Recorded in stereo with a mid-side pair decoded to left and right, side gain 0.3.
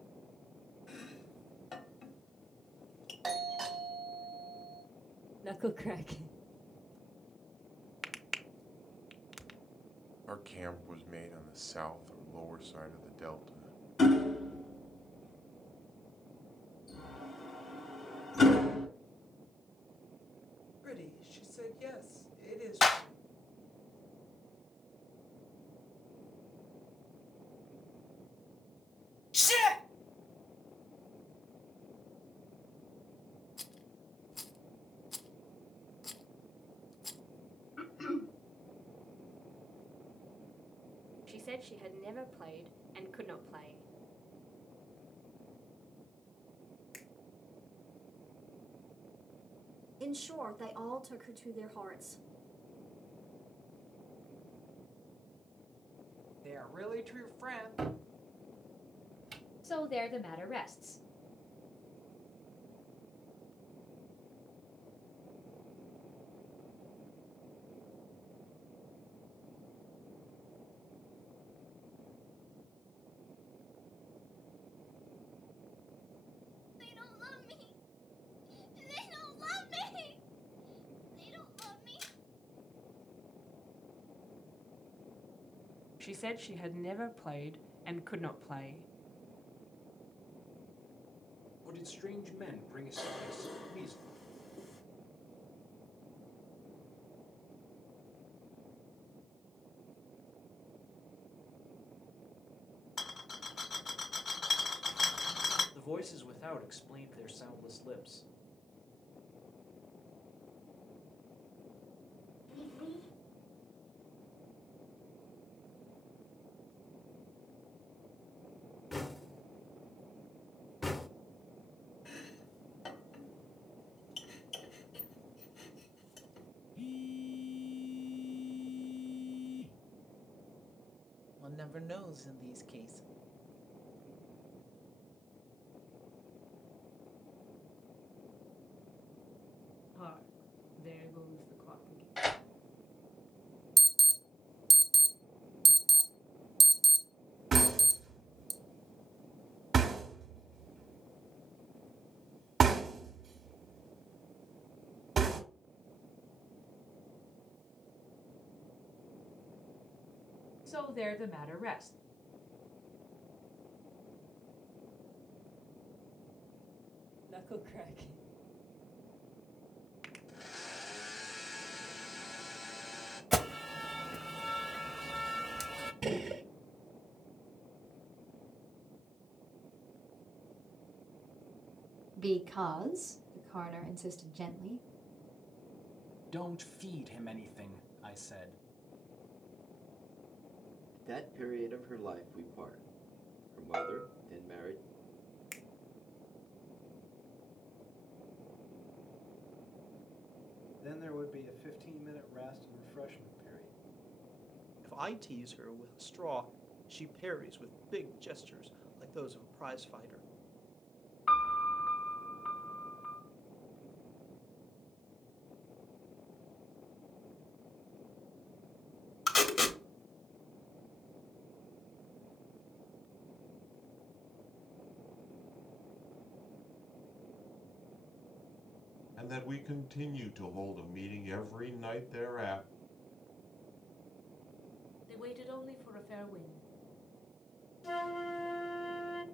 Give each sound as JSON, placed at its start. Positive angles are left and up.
{"t": 0.9, "sound": "chopping", "azimuth_deg": 60, "distance_m": 1.0}
{"t": 3.2, "sound": "a doorbell", "azimuth_deg": -40, "distance_m": 0.9}
{"t": 5.4, "sound": "a crack", "azimuth_deg": 0, "distance_m": 0.5}
{"t": 10.3, "sound": "a man speaking", "azimuth_deg": -30, "distance_m": 0.7}
{"t": 14.0, "sound": "hammering", "azimuth_deg": 65, "distance_m": 1.3}
{"t": 20.8, "sound": "a woman speaking", "azimuth_deg": 65, "distance_m": 1.2}
{"t": 22.8, "sound": "a clap", "azimuth_deg": 70, "distance_m": 1.2}
{"t": 29.3, "sound": "a shout", "azimuth_deg": 70, "distance_m": 1.2}
{"t": 33.6, "sound": "a rattle", "azimuth_deg": 40, "distance_m": 0.6}
{"t": 37.8, "sound": "throat clearing", "azimuth_deg": 55, "distance_m": 0.7}
{"t": 41.3, "sound": "a woman speaking", "azimuth_deg": -50, "distance_m": 0.8}
{"t": 46.9, "sound": "a finger snap", "azimuth_deg": 65, "distance_m": 1.2}
{"t": 50.0, "sound": "a woman speaking", "azimuth_deg": -50, "distance_m": 0.7}
{"t": 56.4, "sound": "a woman speaking", "azimuth_deg": -45, "distance_m": 0.9}
{"t": 57.8, "sound": "a cupboard door", "azimuth_deg": -50, "distance_m": 1.0}
{"t": 59.6, "sound": "a woman speaking", "azimuth_deg": 50, "distance_m": 0.9}
{"t": 76.8, "sound": "crying", "azimuth_deg": 20, "distance_m": 0.7}
{"t": 81.6, "sound": "a camera shutter", "azimuth_deg": 65, "distance_m": 1.2}
{"t": 86.0, "sound": "a woman speaking", "azimuth_deg": 10, "distance_m": 0.7}
{"t": 91.7, "sound": "a man speaking", "azimuth_deg": 70, "distance_m": 0.8}
{"t": 93.0, "sound": "a cough", "azimuth_deg": 65, "distance_m": 1.3}
{"t": 103.0, "sound": "a rattle", "azimuth_deg": 65, "distance_m": 1.1}
{"t": 105.8, "sound": "a man speaking", "azimuth_deg": 70, "distance_m": 0.9}
{"t": 112.5, "sound": "a child speaking", "azimuth_deg": 60, "distance_m": 1.2}
{"t": 118.9, "sound": "knocking", "azimuth_deg": 30, "distance_m": 0.6}
{"t": 122.0, "sound": "chopping", "azimuth_deg": 65, "distance_m": 1.1}
{"t": 126.8, "sound": "a phone buzzing", "azimuth_deg": 55, "distance_m": 1.1}
{"t": 131.4, "sound": "a woman speaking", "azimuth_deg": -30, "distance_m": 0.7}
{"t": 139.9, "sound": "a woman speaking", "azimuth_deg": 60, "distance_m": 1.2}
{"t": 142.2, "sound": "tearing paper", "azimuth_deg": 35, "distance_m": 0.7}
{"t": 143.8, "sound": "an alarm", "azimuth_deg": -50, "distance_m": 1.1}
{"t": 147.5, "sound": "knocking", "azimuth_deg": -65, "distance_m": 0.9}
{"t": 160.7, "sound": "a woman speaking", "azimuth_deg": 65, "distance_m": 1.3}
{"t": 167.3, "sound": "a crack", "azimuth_deg": -60, "distance_m": 0.9}
{"t": 170.3, "sound": "a blender", "azimuth_deg": 35, "distance_m": 0.8}
{"t": 173.3, "sound": "an alarm", "azimuth_deg": -15, "distance_m": 0.7}
{"t": 176.0, "sound": "a gunshot", "azimuth_deg": -55, "distance_m": 0.8}
{"t": 182.2, "sound": "a woman speaking", "azimuth_deg": -55, "distance_m": 1.0}
{"t": 186.3, "sound": "a man speaking", "azimuth_deg": 10, "distance_m": 0.7}
{"t": 190.9, "sound": "a man speaking", "azimuth_deg": -60, "distance_m": 0.7}
{"t": 193.7, "sound": "a bell", "azimuth_deg": -50, "distance_m": 1.0}
{"t": 195.5, "sound": "a finger snap", "azimuth_deg": 35, "distance_m": 0.6}
{"t": 200.8, "sound": "a man speaking", "azimuth_deg": 55, "distance_m": 1.0}
{"t": 204.8, "sound": "a man speaking", "azimuth_deg": -25, "distance_m": 0.6}
{"t": 211.3, "sound": "a piano", "azimuth_deg": 60, "distance_m": 1.1}
{"t": 219.3, "sound": "tape being pulled", "azimuth_deg": 65, "distance_m": 1.0}
{"t": 229.2, "sound": "a man speaking", "azimuth_deg": 65, "distance_m": 1.3}
{"t": 235.1, "sound": "a woman speaking", "azimuth_deg": 60, "distance_m": 1.2}
{"t": 237.8, "sound": "a flute", "azimuth_deg": 65, "distance_m": 1.2}